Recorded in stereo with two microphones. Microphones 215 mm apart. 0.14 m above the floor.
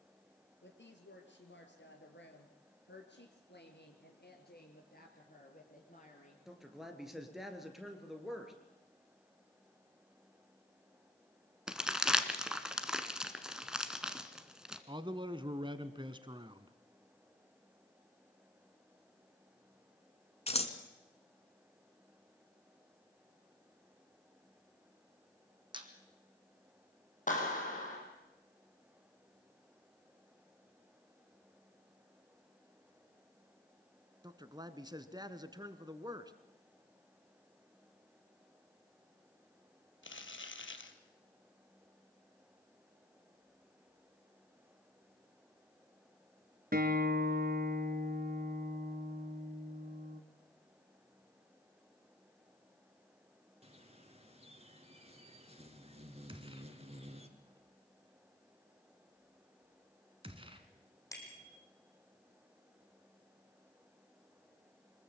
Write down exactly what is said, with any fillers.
With these words she marched out of the room, her cheeks flaming, and Aunt Jane looked after her with admiring. Doctor Gladby says Dad has a turn for the worse. All the letters were read and passed around. Doctor Gladby says Dad has a turn for the worse.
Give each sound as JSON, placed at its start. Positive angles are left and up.
{"t": 0.6, "sound": "a woman speaking", "side_deg": 60, "distance_m": 3.0}
{"t": 6.5, "sound": "a man speaking", "side_deg": 0, "distance_m": 3.0}
{"t": 11.7, "sound": "crumpling", "side_deg": -5, "distance_m": 1.4}
{"t": 14.9, "sound": "a man speaking", "side_deg": -25, "distance_m": 1.1}
{"t": 20.5, "sound": "scissors", "side_deg": 30, "distance_m": 1.5}
{"t": 25.7, "sound": "a squeak", "side_deg": -25, "distance_m": 2.0}
{"t": 27.3, "sound": "a clap", "side_deg": 40, "distance_m": 5.5}
{"t": 34.2, "sound": "a man speaking", "side_deg": -20, "distance_m": 1.4}
{"t": 40.0, "sound": "crumpling", "side_deg": 70, "distance_m": 1.4}
{"t": 46.7, "sound": "a guitar", "side_deg": -45, "distance_m": 1.6}
{"t": 53.6, "sound": "a bird", "side_deg": -30, "distance_m": 2.0}
{"t": 56.3, "sound": "a gunshot", "side_deg": -25, "distance_m": 1.7}
{"t": 61.1, "sound": "a bicycle bell", "side_deg": 15, "distance_m": 4.0}